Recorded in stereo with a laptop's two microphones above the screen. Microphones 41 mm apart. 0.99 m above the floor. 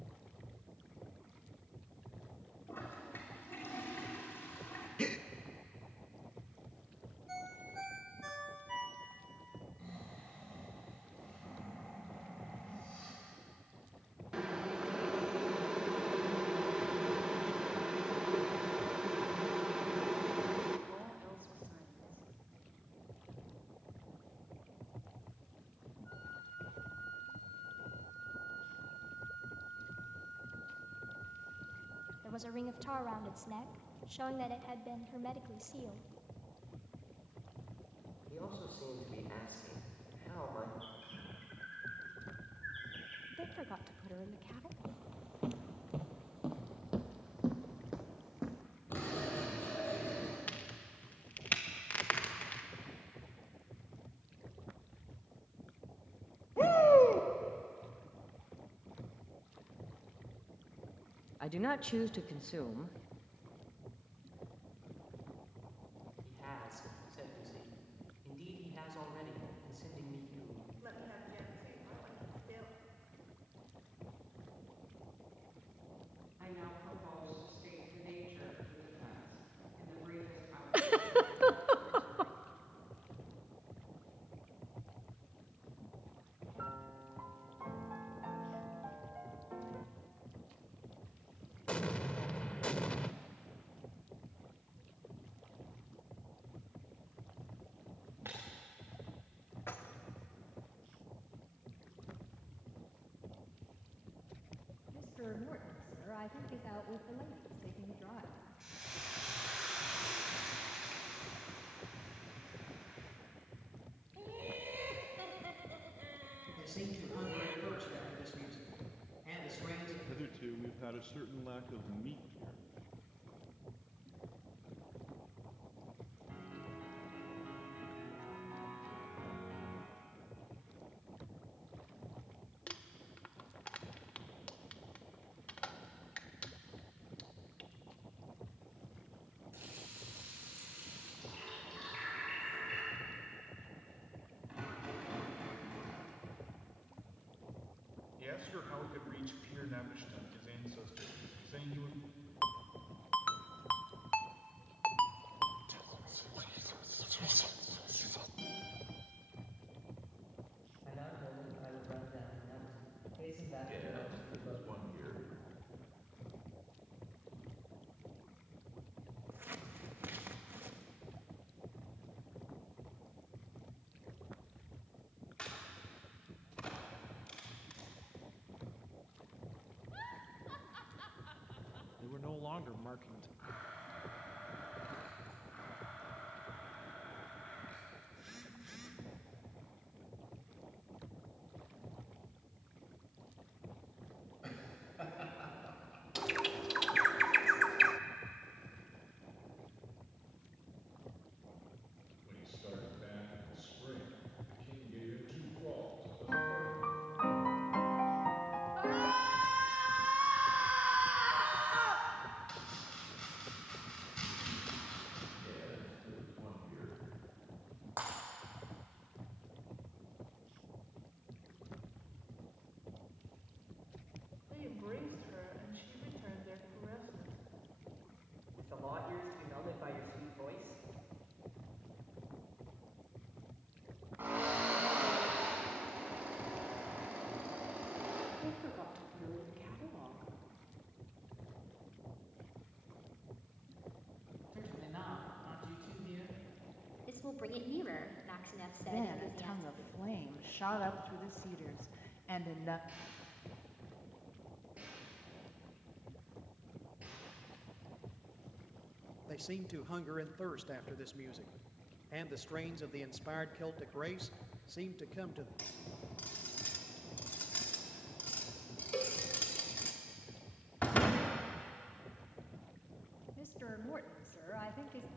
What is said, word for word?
There was a ring of tar around its neck, showing that it had been hermetically sealed. He also seemed to be asking, how much? They forgot to put her in the cabin. I do not choose to consume. He has, said Lucy. Indeed, he has already, in sending me you. Let me have Jen too. I like it still. I now propose to state the nature of the defense in the briefest outcome. Mister Norton, sir, I think he's out with the ladies taking a drive. They seem to hungry approach after this music, and the strains of... Hitherto, we've had a certain lack of meat here. He asked her how he could reach Peter Navishton, his ancestor, saying he would... I now told him I would run down the mountain, hasten back to the house with the boat. One here. They were no longer marking time. When he started back in the spring, the king gave him two frogs as a parting. They embraced her, and she returned their caresses. Is the law yours to be melted by your sweet voice? They forgot to put her in the catalog. Certainly not. Aren't you two here? This will bring it nearer, Maxineff said. Then a tongue of flame shot up through the cedars, and enough... They seem to hunger and thirst after this music, and the strains of the inspired Celtic race seem to come to them. Mister Morton, sir, I think he's...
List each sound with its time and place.
2.7 s a toilet flushing: 75° left (ahead or behind), 3 m
5.0 s a gasp: 30° left (ahead or behind), 0.6 m
7.3 s a ringtone: 15° right (ahead or behind), 4 m
9.8 s snoring: 30° left (ahead or behind), 7.5 m
14.3 s boiling: 20° right (ahead or behind), 1.0 m
20.9 s a woman speaking: 50° right (ahead or behind), 2 m
26.1 s a flute: 60° left (ahead or behind), 7.5 m
32.2 s a woman speaking: 10° right (ahead or behind), 0.9 m
38.3 s a man speaking: 50° left (ahead or behind), 3 m
40.8 s a bird: 10° left (ahead or behind), 9 m
43.3 s a woman speaking: 20° right (ahead or behind), 1.0 m
44.8 s footsteps: 20° right (ahead or behind), 1.1 m; by 48.6 s 15° right (ahead or behind), 2.0 m
48.9 s writing: 60° left (ahead or behind), 6.5 m
50.5 s a crack: 45° left (ahead or behind), 1.3 m
56.6 s a shout: 75° left (ahead or behind), 1.5 m
61.4 s a man speaking: 25° left (ahead or behind), 0.7 m
66.2 s a man speaking: 5° left (ahead or behind), 3.5 m
70.8 s a woman speaking: 80° right, 5 m
76.4 s a woman speaking: 60° right (ahead or behind), 8.5 m
80.7 s a giggle: 40° right (ahead or behind), 0.6 m
86.5 s a piano: 45° right (ahead or behind), 0.7 m
91.7 s an explosion: 30° left (ahead or behind), 0.8 m
98.2 s breaking glass: 80° right, 7 m
99.7 s keys jangling: 70° left (ahead or behind), 1.2 m
104.9 s a woman speaking: 50° left (ahead or behind), 1.3 m
108.6 s frying: 15° right (ahead or behind), 7.5 m
114.2 s laughter: 65° right (ahead or behind), 2 m
116.6 s a man speaking: 5° left (ahead or behind), 9 m
120.1 s a man speaking: 25° left (ahead or behind), 0.8 m
126.3 s a piano: 45° right (ahead or behind), 6 m
132.7 s crumpling: 35° left (ahead or behind), 0.7 m
139.5 s a running tap: 80° right, 7 m
141.2 s a bird: 15° left (ahead or behind), 8.5 m
144.5 s a rattle: 20° right (ahead or behind), 6.5 m
148.2 s a man speaking: 35° right (ahead or behind), 3.5 m
151.0 s a snare drum: 30° left (ahead or behind), 6 m
152.4 s a ringtone: 35° left (ahead or behind), 0.5 m
155.7 s whispering: 60° right (ahead or behind), 0.6 m
158.4 s a guitar: 15° left (ahead or behind), 7 m
160.8 s a man speaking: 35° left (ahead or behind), 4 m
163.6 s a man speaking: 40° right (ahead or behind), 3 m
169.3 s scissors: 65° right (ahead or behind), 1.2 m
175.4 s a crack: 30° left (ahead or behind), 3 m
179.9 s a giggle: 30° left (ahead or behind), 1.6 m
182.0 s a man speaking: 30° left (ahead or behind), 0.6 m
183.4 s a blender: 40° left (ahead or behind), 5.5 m
188.1 s a phone buzzing: 5° right (ahead or behind), 1.2 m
194.4 s laughter: 10° left (ahead or behind), 6.5 m
196.2 s a bird: 5° right (ahead or behind), 0.5 m
202.2 s a man speaking: centre (ahead or behind), 5 m
206.3 s a piano: 35° left (ahead or behind), 0.7 m
208.8 s a shout: 45° right (ahead or behind), 3.5 m
212.5 s chopping: 20° left (ahead or behind), 4 m
215.3 s a man speaking: 90° right, 4 m
218.0 s breaking glass: 50° right (ahead or behind), 6 m
224.5 s a woman speaking: 55° right (ahead or behind), 3.5 m
228.6 s a man speaking: 75° right (ahead or behind), 4.5 m
234.2 s a drill: 60° right (ahead or behind), 4.5 m
238.3 s a woman speaking: 30° right (ahead or behind), 2 m
244.5 s a man speaking: 40° right (ahead or behind), 6.5 m
247.1 s a woman speaking: 50° left (ahead or behind), 2 m
248.8 s a woman speaking: 70° left (ahead or behind), 1.1 m
252.9 s a rattle: 35° right (ahead or behind), 6 m
259.3 s a man speaking: 5° right (ahead or behind), 0.6 m
265.6 s a clink: 55° left (ahead or behind), 1.3 m
268.9 s a cowbell: 30° left (ahead or behind), 2.5 m
270.8 s a door slam: 45° left (ahead or behind), 2 m
273.4 s a woman speaking: 65° left (ahead or behind), 1.8 m